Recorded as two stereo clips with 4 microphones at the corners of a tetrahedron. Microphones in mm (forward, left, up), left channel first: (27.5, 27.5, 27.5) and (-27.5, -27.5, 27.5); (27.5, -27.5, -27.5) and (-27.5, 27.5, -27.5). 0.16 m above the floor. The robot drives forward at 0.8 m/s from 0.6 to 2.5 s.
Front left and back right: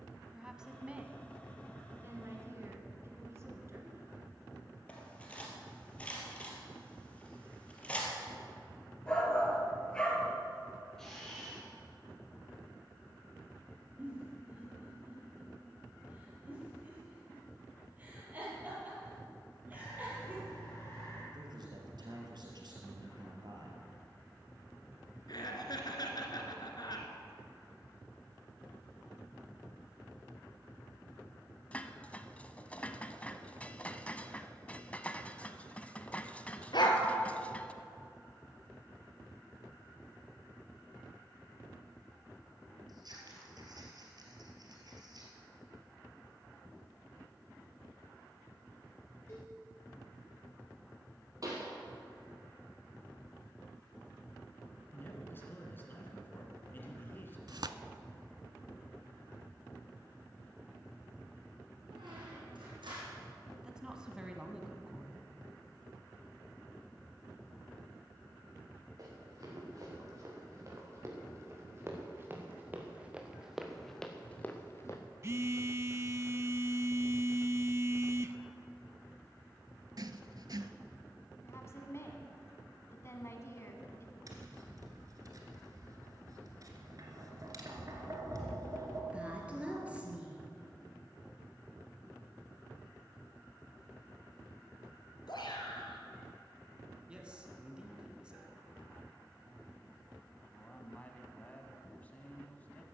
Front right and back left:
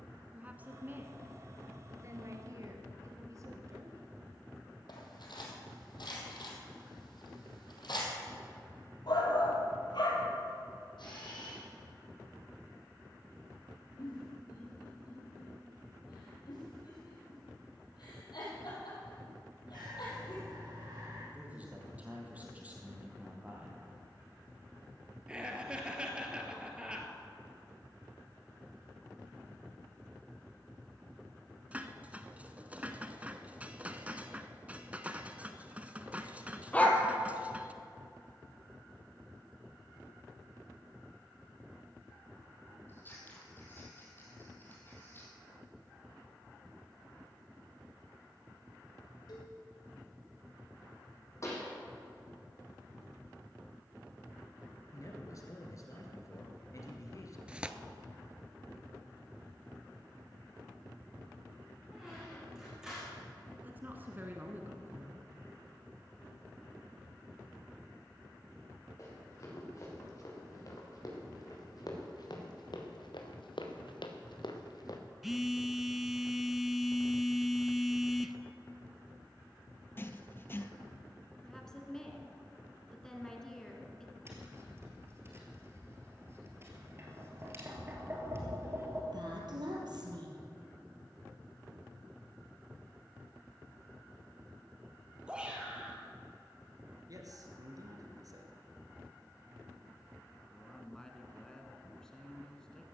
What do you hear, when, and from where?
0.3 s a woman speaking: 160° left, 1.1 m; by 4.1 s 175° left, 2 m
4.9 s cutlery clinking: 30° right, 2.5 m
9.1 s a shout: 35° right, 3 m
11.0 s a camera shutter: 40° right, 4 m
14.0 s a giggle: 70° right, 5 m
19.7 s a bird: 100° left, 5.5 m
21.3 s a man speaking: 155° right, 3.5 m
25.3 s laughter: 60° left, 2.5 m
31.7 s dishes clattering: 95° left, 0.8 m
36.7 s a dog barking: 25° left, 1.7 m
42.9 s scissors: 105° right, 3 m
49.3 s a cowbell: 15° right, 4 m
51.4 s a pop: 95° right, 3.5 m
54.9 s a man speaking: 15° right, 1.9 m
57.5 s tearing paper: 150° right, 0.6 m
61.9 s a squeak: 140° right, 5 m
63.6 s a woman speaking: 155° left, 1.2 m
69.0 s running footsteps: 95° right, 6 m; by 75.0 s 5° right, 1.9 m
75.2 s a phone buzzing: 140° right, 0.6 m
80.0 s writing: 105° right, 0.8 m
81.4 s a woman speaking: 30° left, 1.9 m
84.3 s tapping: 170° right, 2 m
89.1 s a woman speaking: 150° left, 3.5 m
95.3 s a shout: 60° left, 3 m
97.1 s a man speaking: 150° left, 2 m
100.5 s a man speaking: 20° left, 1.0 m